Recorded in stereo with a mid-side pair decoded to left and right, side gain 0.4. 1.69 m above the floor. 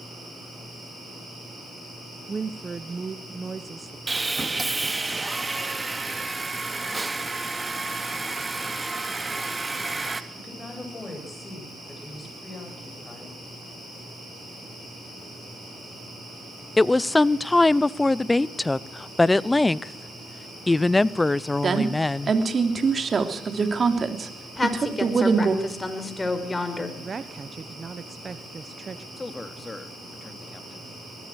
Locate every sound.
2.3 s a woman speaking: 30° right, 1.1 m
4.1 s sawing: 20° right, 2 m
10.3 s a woman speaking: 30° left, 9.5 m
16.8 s a woman speaking: 20° left, 0.8 m
21.6 s a woman speaking: 40° right, 3 m
24.6 s a woman speaking: 25° left, 5 m
27.0 s a woman speaking: 35° right, 1.2 m
29.2 s a man speaking: 25° left, 3 m